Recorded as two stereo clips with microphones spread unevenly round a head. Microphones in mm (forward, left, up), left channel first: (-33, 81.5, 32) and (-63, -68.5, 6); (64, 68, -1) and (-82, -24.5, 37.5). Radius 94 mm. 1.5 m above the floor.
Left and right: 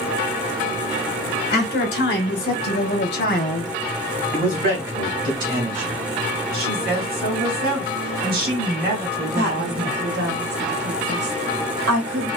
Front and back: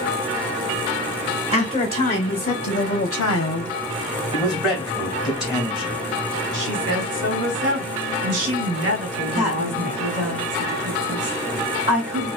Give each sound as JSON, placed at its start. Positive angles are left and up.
{"t": 1.5, "sound": "a woman speaking", "azimuth_deg": 80, "distance_m": 1.5}
{"t": 4.3, "sound": "a man speaking", "azimuth_deg": -60, "distance_m": 2.0}
{"t": 6.5, "sound": "a woman speaking", "azimuth_deg": -120, "distance_m": 2.0}
{"t": 9.3, "sound": "a woman speaking", "azimuth_deg": -95, "distance_m": 2.5}